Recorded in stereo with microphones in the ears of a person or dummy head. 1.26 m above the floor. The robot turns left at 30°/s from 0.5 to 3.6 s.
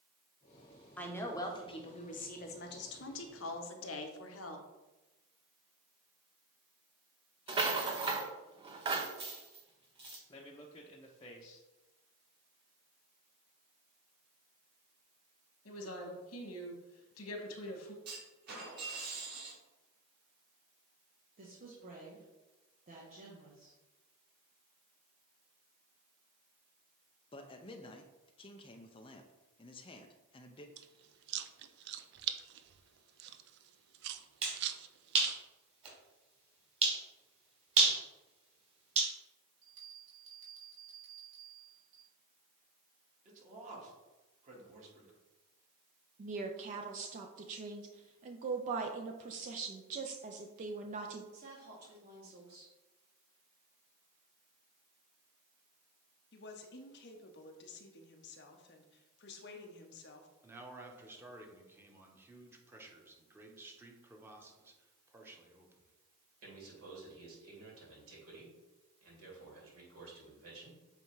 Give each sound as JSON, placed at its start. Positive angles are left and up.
{"t": 1.0, "sound": "a woman speaking", "azimuth_deg": 175, "distance_m": 0.9}
{"t": 7.5, "sound": "a rattle", "side_deg": -25, "distance_m": 0.7}
{"t": 10.3, "sound": "a man speaking", "side_deg": 25, "distance_m": 0.6}
{"t": 15.7, "sound": "a woman speaking", "side_deg": 85, "distance_m": 1.3}
{"t": 18.1, "sound": "a clunk", "side_deg": -55, "distance_m": 3.0}
{"t": 21.4, "sound": "a woman speaking", "side_deg": -45, "distance_m": 1.0}
{"t": 27.3, "sound": "a man speaking", "side_deg": 25, "distance_m": 0.5}
{"t": 30.8, "sound": "chewing", "side_deg": -60, "distance_m": 0.5}
{"t": 34.4, "sound": "a finger snap", "side_deg": -30, "distance_m": 2.5}
{"t": 39.6, "sound": "a bell", "side_deg": -70, "distance_m": 3.0}
{"t": 43.2, "sound": "a man speaking", "side_deg": -40, "distance_m": 1.9}
{"t": 46.2, "sound": "a woman speaking", "side_deg": -40, "distance_m": 0.5}
{"t": 51.3, "sound": "a woman speaking", "side_deg": -55, "distance_m": 1.9}
{"t": 56.3, "sound": "a woman speaking", "side_deg": 55, "distance_m": 0.8}
{"t": 60.4, "sound": "a man speaking", "side_deg": -10, "distance_m": 1.0}
{"t": 66.4, "sound": "a man speaking", "side_deg": -80, "distance_m": 3.0}